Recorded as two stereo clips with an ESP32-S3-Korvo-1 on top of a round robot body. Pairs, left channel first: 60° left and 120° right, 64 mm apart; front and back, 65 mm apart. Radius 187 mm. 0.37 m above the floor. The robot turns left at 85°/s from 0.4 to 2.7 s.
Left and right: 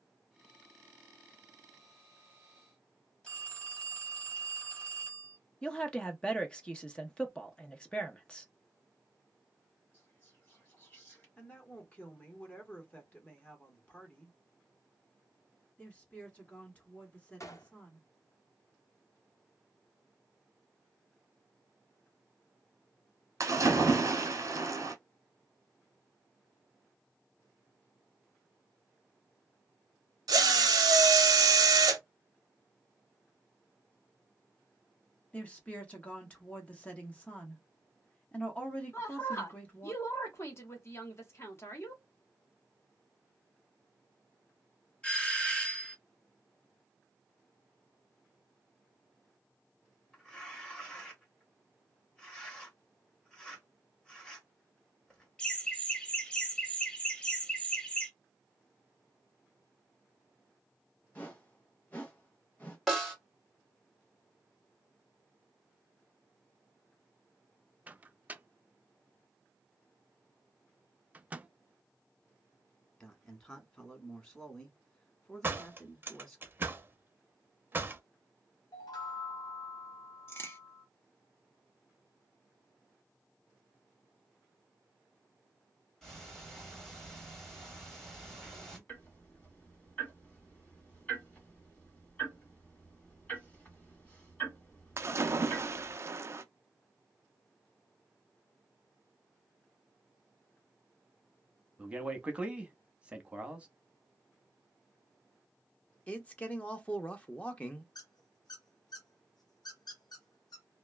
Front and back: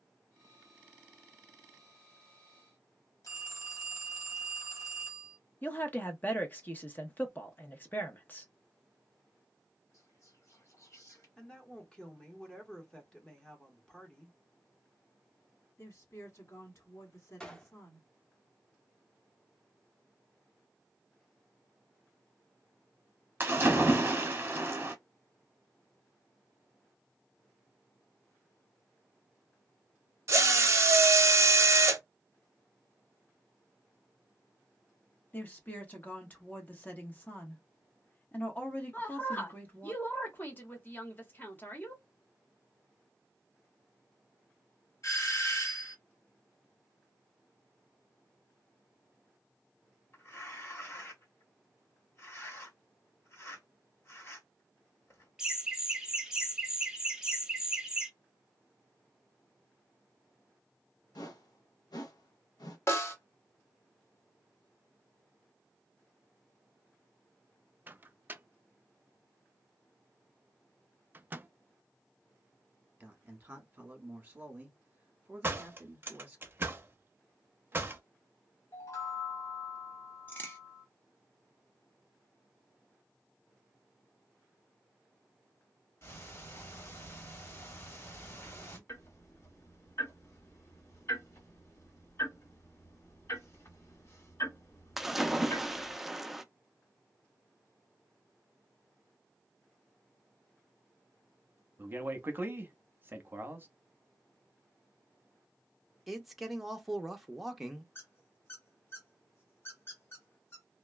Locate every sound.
3.2 s a phone ringing: 15° right, 1.5 m
5.6 s a woman speaking: straight ahead, 0.9 m
9.9 s whispering: 5° left, 1.7 m
11.4 s a woman speaking: 55° left, 1.4 m
15.8 s a woman speaking: straight ahead, 1.9 m
17.4 s a gunshot: 75° left, 0.9 m
23.4 s a splash: 130° right, 1.3 m
30.3 s a drill: 135° right, 0.7 m
35.3 s a woman speaking: 15° left, 1.3 m
38.9 s a woman speaking: 45° left, 1.3 m
45.0 s a doorbell: 10° right, 1.8 m
50.1 s tearing paper: 15° right, 1.7 m
55.4 s laughter: 115° left, 1.1 m
61.1 s a whoosh: 10° right, 0.7 m
62.9 s a snare drum: 30° right, 1.5 m
67.9 s a microwave: 165° right, 0.6 m
73.0 s a man speaking: 125° left, 1.2 m
75.4 s a door slam: 155° right, 0.8 m
78.7 s a chime: 45° left, 0.5 m
80.3 s a crack: 35° left, 1.1 m
86.0 s ticking: 25° right, 1.8 m
88.9 s ticking: straight ahead, 1.9 m
95.0 s a splash: 95° right, 0.6 m
101.8 s a man speaking: straight behind, 1.0 m
106.1 s a man speaking: 100° left, 0.8 m
108.0 s a squeak: 55° left, 0.8 m